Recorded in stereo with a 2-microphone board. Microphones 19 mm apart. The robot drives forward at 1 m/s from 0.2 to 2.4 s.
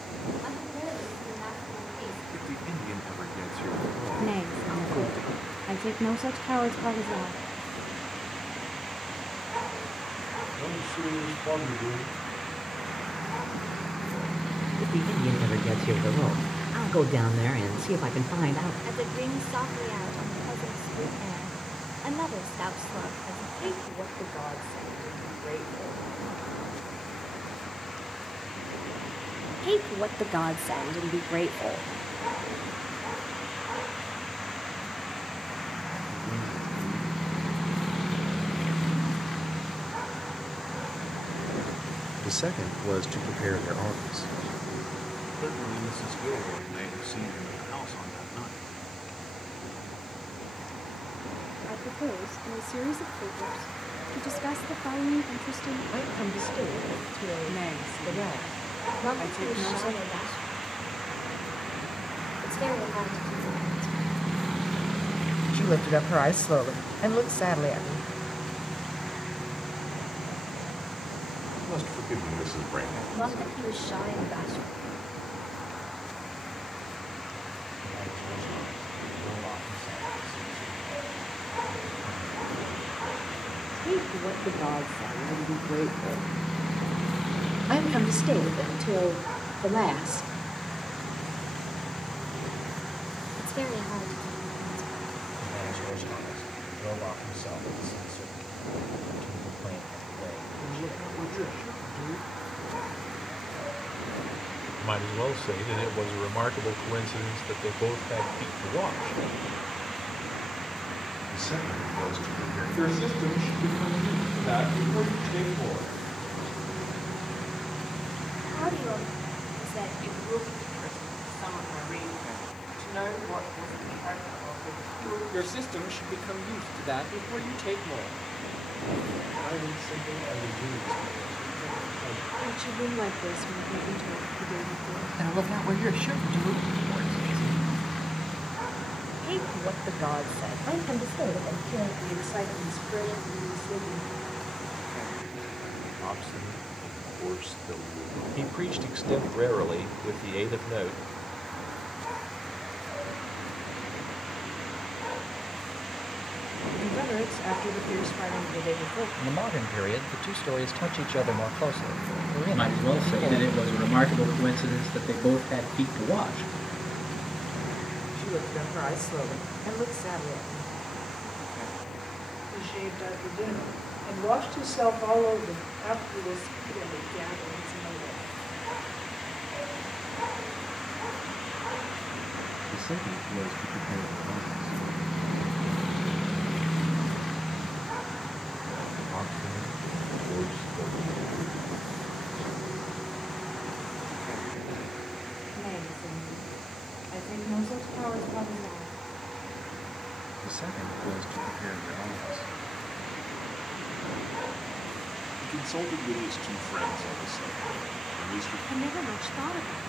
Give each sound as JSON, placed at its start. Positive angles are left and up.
{"t": 0.4, "sound": "a woman speaking", "side_deg": 0, "distance_m": 10.0}
{"t": 2.3, "sound": "a man speaking", "side_deg": -5, "distance_m": 0.7}
{"t": 4.2, "sound": "a woman speaking", "side_deg": -30, "distance_m": 0.6}
{"t": 10.6, "sound": "a man speaking", "side_deg": 15, "distance_m": 6.5}
{"t": 14.8, "sound": "a man speaking", "side_deg": -35, "distance_m": 1.0}
{"t": 18.9, "sound": "a woman speaking", "side_deg": -60, "distance_m": 0.7}
{"t": 23.6, "sound": "a woman speaking", "side_deg": 70, "distance_m": 2.0}
{"t": 29.6, "sound": "a woman speaking", "side_deg": -5, "distance_m": 0.7}
{"t": 36.1, "sound": "a man speaking", "side_deg": 55, "distance_m": 1.8}
{"t": 42.2, "sound": "a man speaking", "side_deg": -25, "distance_m": 0.5}
{"t": 45.4, "sound": "a man speaking", "side_deg": 70, "distance_m": 1.2}
{"t": 51.7, "sound": "a woman speaking", "side_deg": 20, "distance_m": 0.6}
{"t": 55.9, "sound": "a woman speaking", "side_deg": 80, "distance_m": 1.3}
{"t": 57.5, "sound": "a woman speaking", "side_deg": 25, "distance_m": 1.0}
{"t": 59.0, "sound": "a woman speaking", "side_deg": 65, "distance_m": 4.0}
{"t": 62.4, "sound": "a woman speaking", "side_deg": 55, "distance_m": 6.0}
{"t": 65.5, "sound": "a man speaking", "side_deg": 75, "distance_m": 0.6}
{"t": 71.6, "sound": "a man speaking", "side_deg": -30, "distance_m": 3.5}
{"t": 73.1, "sound": "a woman speaking", "side_deg": 20, "distance_m": 5.5}
{"t": 77.8, "sound": "a man speaking", "side_deg": 35, "distance_m": 9.0}
{"t": 83.8, "sound": "a woman speaking", "side_deg": 55, "distance_m": 1.0}
{"t": 87.7, "sound": "a woman speaking", "side_deg": -30, "distance_m": 2.5}
{"t": 93.4, "sound": "a woman speaking", "side_deg": 75, "distance_m": 0.7}
{"t": 95.4, "sound": "a man speaking", "side_deg": 65, "distance_m": 6.5}
{"t": 100.6, "sound": "a man speaking", "side_deg": -25, "distance_m": 1.4}
{"t": 104.8, "sound": "a man speaking", "side_deg": 55, "distance_m": 0.8}
{"t": 111.3, "sound": "a man speaking", "side_deg": 40, "distance_m": 9.5}
{"t": 112.8, "sound": "a woman speaking", "side_deg": 25, "distance_m": 9.0}
{"t": 118.5, "sound": "a woman speaking", "side_deg": 15, "distance_m": 4.5}
{"t": 120.0, "sound": "a woman speaking", "side_deg": 40, "distance_m": 9.5}
{"t": 125.3, "sound": "a woman speaking", "side_deg": 15, "distance_m": 1.6}
{"t": 129.4, "sound": "a man speaking", "side_deg": 25, "distance_m": 5.5}
{"t": 132.4, "sound": "a woman speaking", "side_deg": -35, "distance_m": 1.7}
{"t": 135.2, "sound": "a man speaking", "side_deg": -60, "distance_m": 1.1}
{"t": 139.2, "sound": "a woman speaking", "side_deg": -80, "distance_m": 0.6}
{"t": 140.7, "sound": "a woman speaking", "side_deg": -75, "distance_m": 0.9}
{"t": 142.0, "sound": "a woman speaking", "side_deg": -5, "distance_m": 8.0}
{"t": 146.0, "sound": "a man speaking", "side_deg": -10, "distance_m": 3.0}
{"t": 148.4, "sound": "a man speaking", "side_deg": -45, "distance_m": 1.0}
{"t": 156.7, "sound": "a woman speaking", "side_deg": 55, "distance_m": 1.3}
{"t": 159.2, "sound": "a man speaking", "side_deg": 65, "distance_m": 0.6}
{"t": 162.5, "sound": "a man speaking", "side_deg": 75, "distance_m": 2.0}
{"t": 168.2, "sound": "a man speaking", "side_deg": 55, "distance_m": 1.9}
{"t": 172.5, "sound": "a woman speaking", "side_deg": 20, "distance_m": 9.0}
{"t": 176.1, "sound": "a woman speaking", "side_deg": 20, "distance_m": 4.5}
{"t": 182.7, "sound": "a man speaking", "side_deg": -70, "distance_m": 1.0}
{"t": 189.1, "sound": "a man speaking", "side_deg": 60, "distance_m": 4.0}
{"t": 195.6, "sound": "a woman speaking", "side_deg": 45, "distance_m": 2.5}
{"t": 200.4, "sound": "a man speaking", "side_deg": -65, "distance_m": 1.7}
{"t": 205.4, "sound": "a man speaking", "side_deg": 15, "distance_m": 1.8}
{"t": 208.7, "sound": "a woman speaking", "side_deg": -40, "distance_m": 0.9}